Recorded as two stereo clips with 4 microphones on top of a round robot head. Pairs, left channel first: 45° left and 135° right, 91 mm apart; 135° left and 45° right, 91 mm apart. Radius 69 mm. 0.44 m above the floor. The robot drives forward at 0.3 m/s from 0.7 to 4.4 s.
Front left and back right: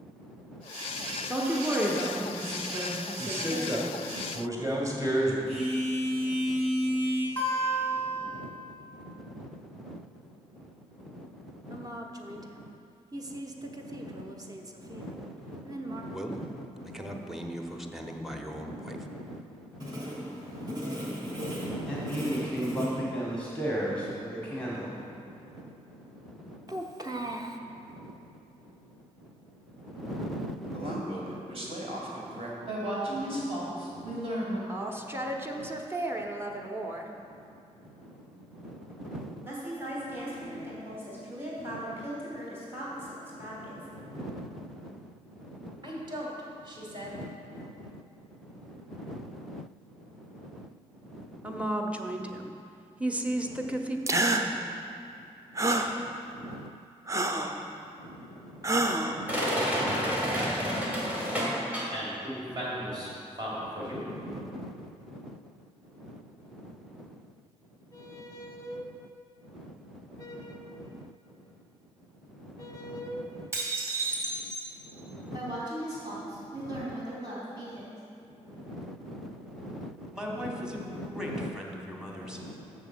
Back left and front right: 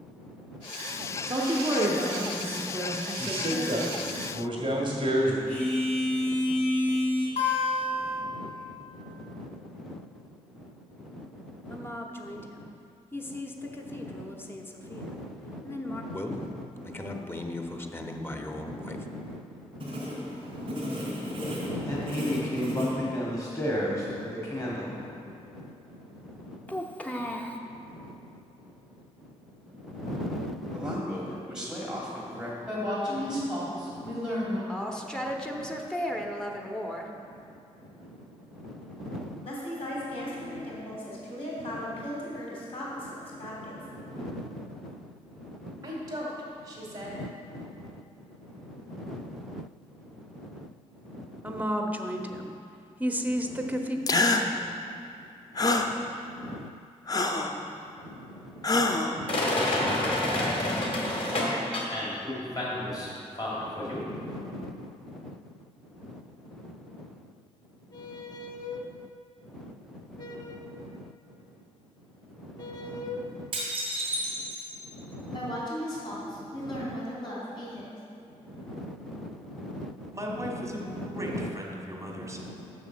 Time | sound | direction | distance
1.3 | a woman speaking | 65° right | 1.2 m
3.2 | a man speaking | 70° right | 2 m
5.5 | a phone buzzing | 145° right | 2 m
7.4 | a guitar | 115° left | 2.5 m
11.7 | a woman speaking | 165° right | 1.0 m
16.1 | a man speaking | 145° left | 0.8 m
19.8 | writing | 85° right | 2.5 m
21.9 | a man speaking | 115° left | 1.4 m
26.7 | a child speaking | 155° right | 0.9 m
30.7 | a man speaking | 125° right | 2.5 m
32.7 | a woman speaking | 130° right | 3.5 m
34.7 | a woman speaking | 155° right | 1.0 m
39.4 | a woman speaking | 155° left | 3.5 m
45.8 | a woman speaking | 100° right | 2 m
51.4 | a woman speaking | 85° right | 0.8 m
54.1 | a gasp | 175° left | 0.6 m
59.3 | a rattle | 150° left | 2 m
61.9 | a man speaking | 175° right | 2.5 m
67.9 | a squeak | 95° left | 0.8 m
73.5 | dishes clattering | 75° right | 2 m
75.3 | a woman speaking | 175° left | 3.5 m
80.1 | a man speaking | 60° right | 1.4 m